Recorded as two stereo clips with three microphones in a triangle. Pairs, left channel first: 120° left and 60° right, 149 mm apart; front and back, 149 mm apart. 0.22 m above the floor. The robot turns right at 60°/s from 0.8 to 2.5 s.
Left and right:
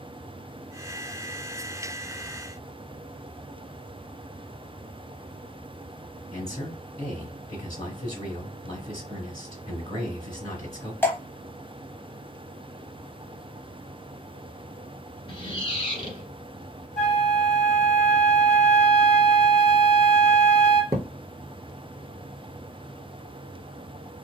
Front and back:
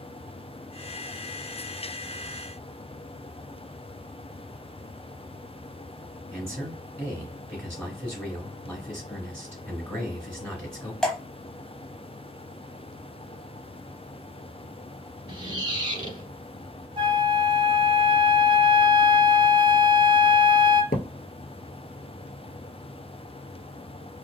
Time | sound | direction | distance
6.3 | a man speaking | 80° left | 1.5 m
11.0 | dripping | 80° left | 0.6 m
15.3 | a squeak | 150° left | 0.8 m
17.0 | a flute | 135° left | 0.7 m
20.9 | a thud | 5° left | 0.8 m